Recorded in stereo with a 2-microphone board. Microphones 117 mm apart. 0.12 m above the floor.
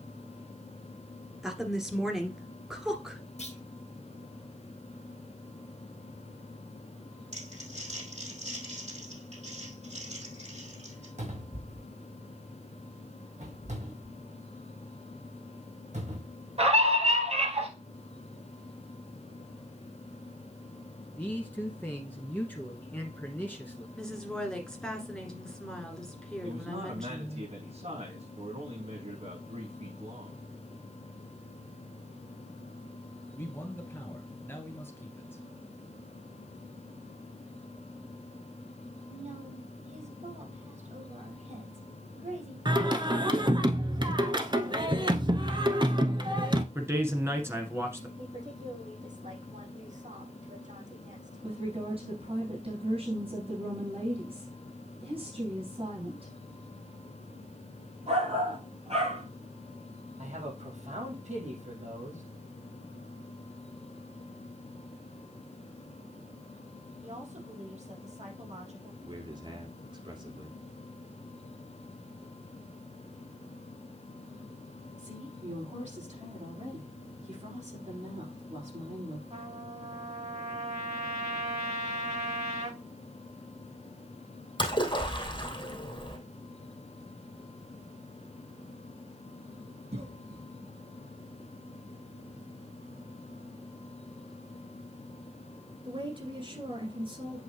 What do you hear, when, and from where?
1.4 s a woman speaking: 5° right (ahead or behind), 1.5 m
3.4 s a clunk: 65° left (ahead or behind), 1.1 m
7.3 s crumpling: 65° right (ahead or behind), 3 m
11.2 s a cupboard door: 70° right (ahead or behind), 2.5 m
16.6 s a scream: 55° right (ahead or behind), 2.5 m
21.2 s a man speaking: 15° left (ahead or behind), 1.2 m
24.0 s a woman speaking: 5° left (ahead or behind), 1.9 m
26.4 s a man speaking: 60° right (ahead or behind), 5 m
33.4 s a man speaking: 15° left (ahead or behind), 2.0 m
39.1 s a woman speaking: 70° right (ahead or behind), 3.5 m
42.6 s singing: 40° right (ahead or behind), 0.7 m
46.8 s a man speaking: 20° right (ahead or behind), 1.3 m
48.2 s a woman speaking: 75° right (ahead or behind), 5.5 m
51.4 s a woman speaking: 50° right (ahead or behind), 3.5 m
58.1 s a shout: 60° right (ahead or behind), 2 m
60.2 s a man speaking: 70° right (ahead or behind), 4 m
67.0 s a woman speaking: 70° right (ahead or behind), 3.5 m
69.0 s a man speaking: 40° right (ahead or behind), 1.7 m
75.0 s a woman speaking: 70° right (ahead or behind), 5 m
79.3 s a trumpet: 65° right (ahead or behind), 2.5 m
84.6 s a splash: 40° left (ahead or behind), 2.5 m
89.9 s a cough: 60° right (ahead or behind), 5 m
95.8 s a woman speaking: 45° right (ahead or behind), 2 m